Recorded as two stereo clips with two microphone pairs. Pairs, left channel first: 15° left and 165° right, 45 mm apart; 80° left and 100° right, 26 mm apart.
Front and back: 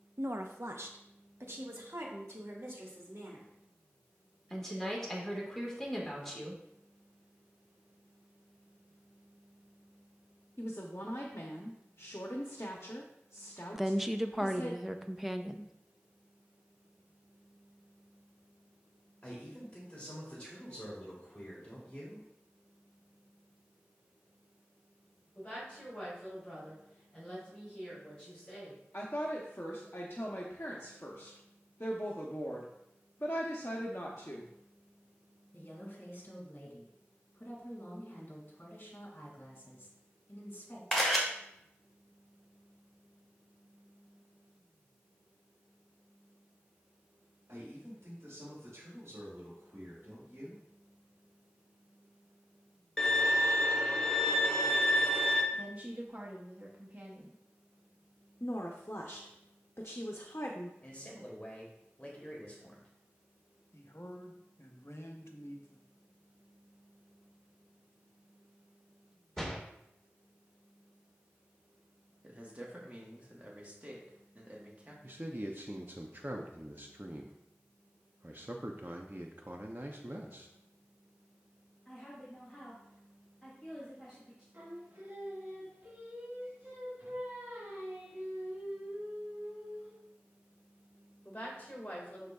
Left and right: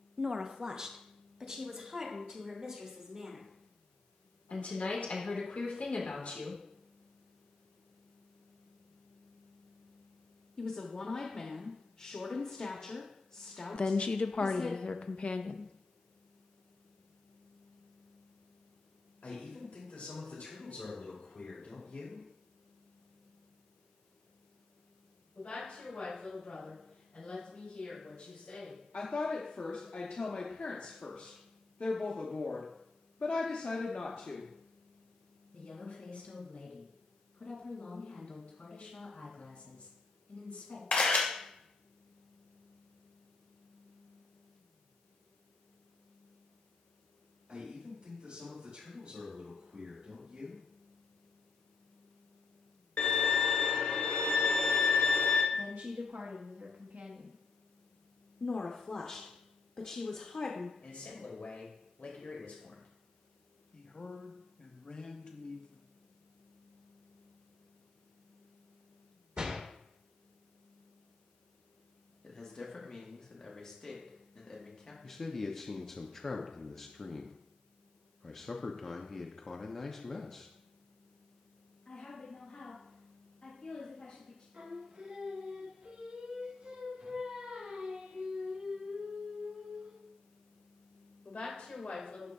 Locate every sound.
0.2 s a woman speaking: 160° right, 0.6 m; by 3.5 s 170° right, 2.5 m
4.5 s a woman speaking: 100° left, 1.6 m
10.6 s a woman speaking: 30° left, 0.8 m
13.7 s a woman speaking: 110° left, 0.5 m
19.2 s a man speaking: 80° left, 3 m
25.4 s a woman speaking: 80° left, 3.5 m
28.9 s a woman speaking: 50° left, 0.8 m
35.5 s a woman speaking: 55° left, 2 m
40.9 s a camera shutter: 105° left, 1.5 m
47.5 s a man speaking: 140° right, 4 m
53.0 s a violin: 90° left, 0.9 m
55.5 s a woman speaking: 110° right, 0.8 m
58.4 s a woman speaking: 30° left, 0.7 m
60.8 s a man speaking: 75° left, 1.3 m
63.7 s a man speaking: 25° left, 1.0 m
69.4 s a door slam: 70° right, 1.0 m
72.2 s a man speaking: 140° left, 1.3 m
75.0 s a man speaking: 155° left, 0.6 m
81.8 s a woman speaking: 100° left, 2.5 m
84.5 s singing: 130° right, 2.0 m
91.2 s a woman speaking: 65° left, 2.0 m